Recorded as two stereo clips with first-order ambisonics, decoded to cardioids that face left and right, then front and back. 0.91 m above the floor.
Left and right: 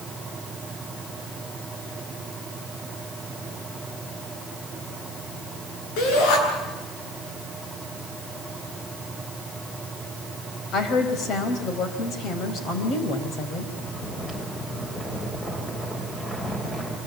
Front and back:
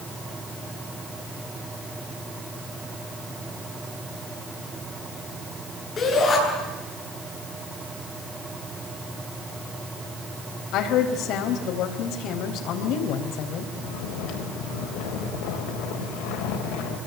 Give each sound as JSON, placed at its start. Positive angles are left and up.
{"t": 6.0, "sound": "a shout", "azimuth_deg": 70, "distance_m": 10.0}
{"t": 10.7, "sound": "a woman speaking", "azimuth_deg": 40, "distance_m": 4.0}
{"t": 13.8, "sound": "snoring", "azimuth_deg": 15, "distance_m": 4.5}